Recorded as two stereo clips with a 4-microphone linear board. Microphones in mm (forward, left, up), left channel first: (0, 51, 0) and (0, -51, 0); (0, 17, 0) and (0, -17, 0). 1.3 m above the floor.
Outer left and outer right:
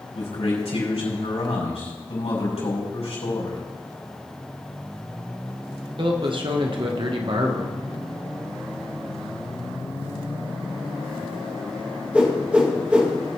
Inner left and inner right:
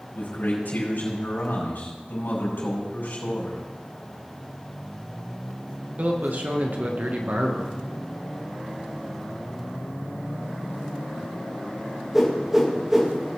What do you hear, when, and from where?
0.1 s a man speaking: 85° left, 5 m
6.0 s a man speaking: 55° right (ahead or behind), 1.0 m
12.1 s a whoosh: 10° right (ahead or behind), 2 m